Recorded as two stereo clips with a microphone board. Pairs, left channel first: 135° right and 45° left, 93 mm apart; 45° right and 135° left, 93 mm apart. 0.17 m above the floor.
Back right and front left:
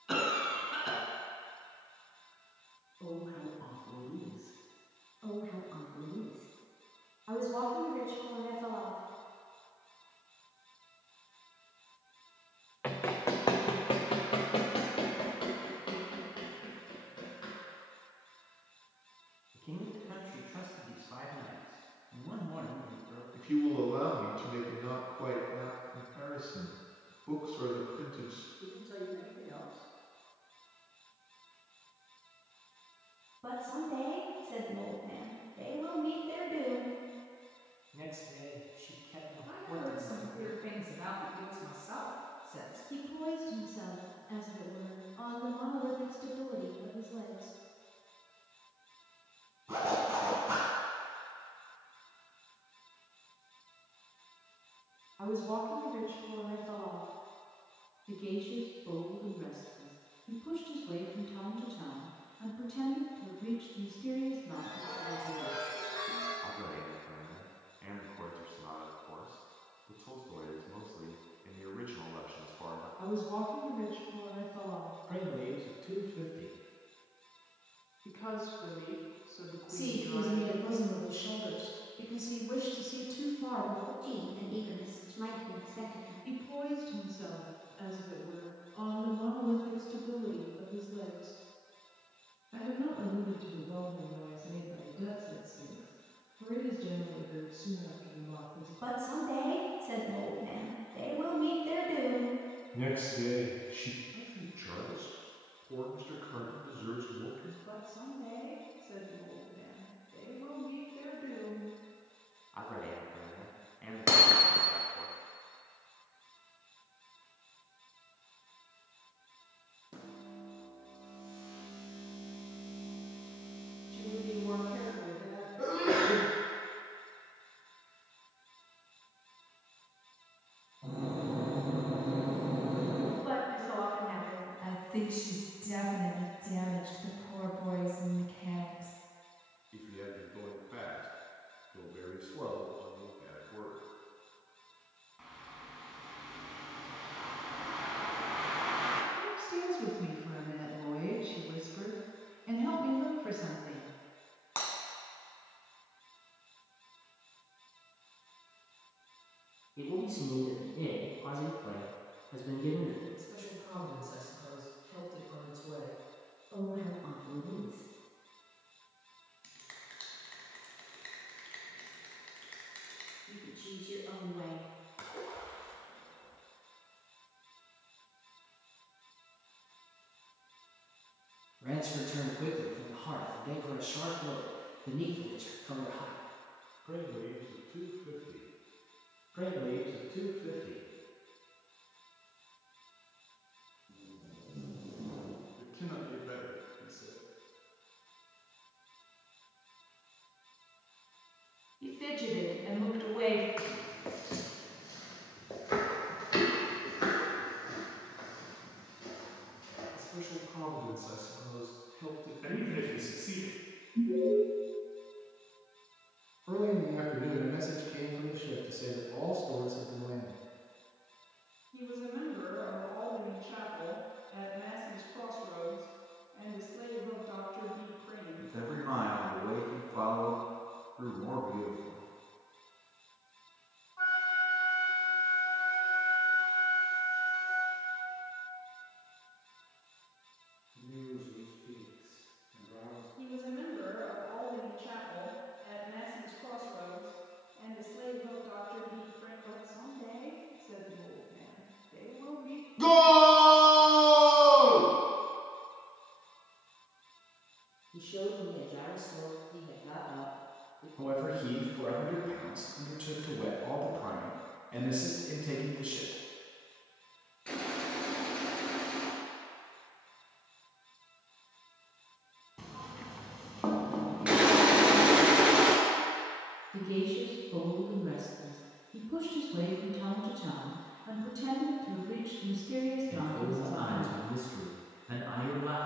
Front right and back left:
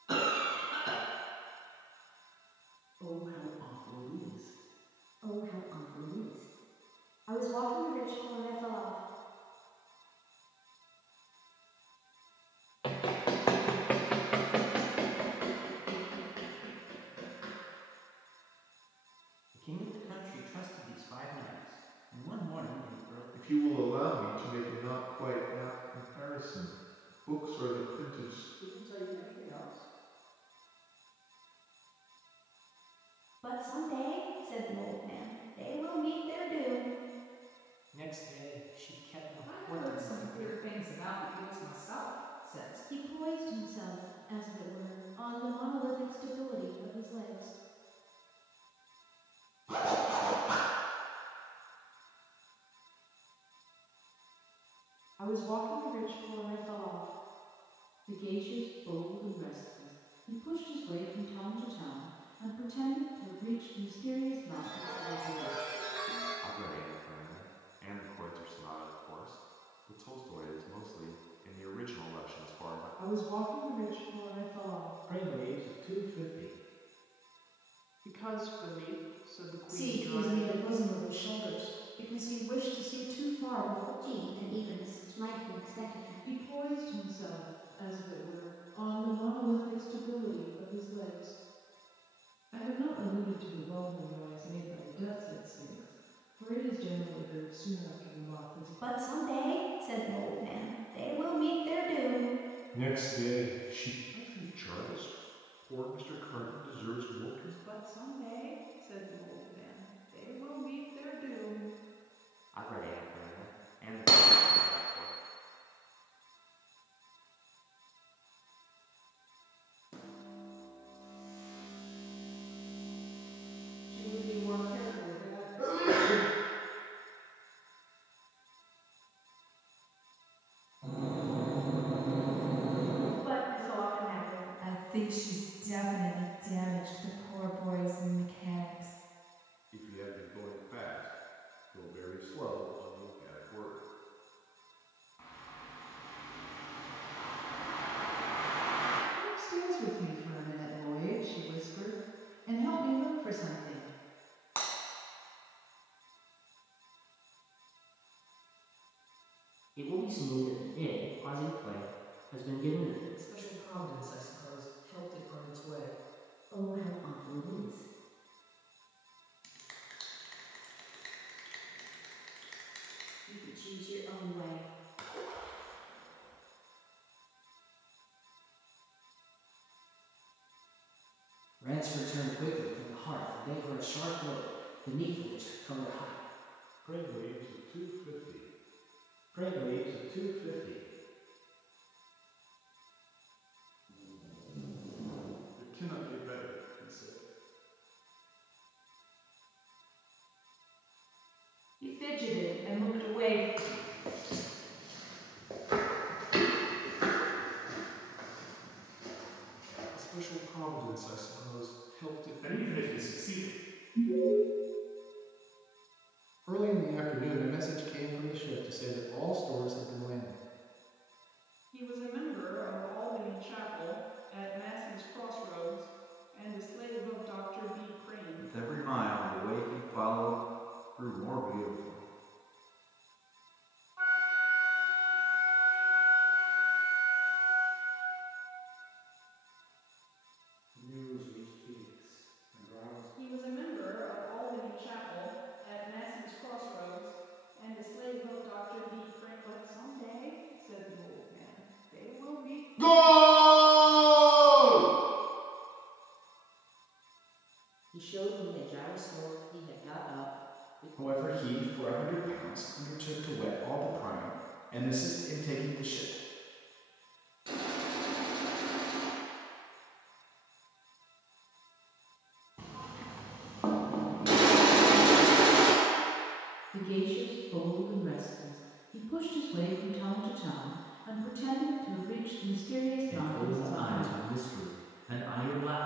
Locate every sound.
0.1 s a cough: 125° left, 1.6 m
3.0 s a woman speaking: straight behind, 1.7 m
5.2 s a woman speaking: 150° left, 1.2 m
7.3 s a woman speaking: straight ahead, 1.4 m
12.8 s running footsteps: 65° right, 0.8 m; by 17.5 s 175° right, 2.5 m
19.5 s a man speaking: 75° left, 1.0 m
23.3 s a man speaking: 110° left, 1.4 m
28.6 s a man speaking: 40° right, 2.0 m
33.4 s a woman speaking: 55° left, 1.5 m
37.9 s a man speaking: 35° left, 1.3 m
39.5 s a woman speaking: 5° right, 1.4 m
42.9 s a woman speaking: 175° right, 1.4 m
49.7 s a zipper: 75° left, 1.9 m
55.2 s a woman speaking: 5° left, 1.2 m
58.1 s a woman speaking: 55° right, 1.9 m
64.5 s a chime: 175° right, 1.7 m
66.4 s a man speaking: 20° left, 1.0 m
73.0 s a woman speaking: 165° left, 1.3 m
75.1 s a man speaking: 120° left, 1.1 m
78.0 s a woman speaking: 135° right, 1.1 m
79.7 s a woman speaking: 95° right, 1.4 m
84.0 s a woman speaking: 120° left, 2 m
86.2 s a woman speaking: 45° right, 2.5 m
92.5 s a woman speaking: 70° left, 1.6 m
98.8 s a woman speaking: 50° left, 1.5 m
102.7 s a man speaking: 95° right, 1.1 m
104.1 s a man speaking: 25° left, 1.2 m
107.7 s a woman speaking: 140° right, 1.6 m
112.5 s a man speaking: 75° right, 1.0 m
114.1 s hammering: 10° right, 0.7 m
119.9 s a microwave: 10° left, 2.5 m
123.9 s a woman speaking: 50° right, 1.3 m
125.6 s a sneeze: 155° left, 1.7 m
130.8 s breathing: 75° left, 1.8 m
133.2 s a woman speaking: 70° right, 1.4 m
134.6 s a woman speaking: straight behind, 1.4 m
139.7 s a man speaking: 20° right, 1.1 m
145.2 s a bird: 40° right, 1.0 m
149.1 s a woman speaking: 115° left, 1.4 m
154.6 s breaking glass: 90° right, 0.8 m
159.8 s a man speaking: 105° right, 1.6 m
163.1 s a man speaking: 40° left, 1.9 m
166.5 s a woman speaking: 10° left, 1.7 m
169.4 s a finger snap: 105° right, 1.0 m
173.3 s a woman speaking: 65° right, 1.9 m
175.0 s a splash: 165° right, 0.9 m
181.6 s a man speaking: 30° right, 1.3 m
186.8 s a man speaking: 15° left, 1.1 m
189.3 s a man speaking: 160° left, 1.7 m
193.9 s tape being pulled: 10° left, 1.1 m
195.6 s a man speaking: 175° right, 1.4 m
201.8 s a woman speaking: 60° right, 1.5 m
203.6 s footsteps: 150° left, 0.7 m; by 209.8 s 175° right, 4 m
209.9 s a man speaking: 35° left, 1.2 m
212.4 s a man speaking: 35° right, 1.9 m
213.9 s an alarm: 55° left, 1.8 m
216.5 s a man speaking: 60° left, 1.1 m
221.7 s a woman speaking: 55° left, 1.6 m
228.4 s a man speaking: 25° left, 1.3 m
234.0 s a flute: 170° right, 0.6 m
240.8 s a man speaking: 120° right, 1.9 m
243.2 s a woman speaking: straight ahead, 1.5 m
249.4 s a woman speaking: 110° right, 1.6 m
252.8 s a shout: 65° right, 1.0 m
257.9 s a woman speaking: 140° right, 1.9 m
261.0 s a man speaking: 5° right, 1.4 m
267.5 s a gunshot: 145° left, 0.9 m
272.6 s knocking: 135° left, 0.9 m
274.3 s a gunshot: 120° left, 0.9 m
276.7 s a woman speaking: 10° left, 1.9 m
283.1 s a man speaking: 90° left, 1.6 m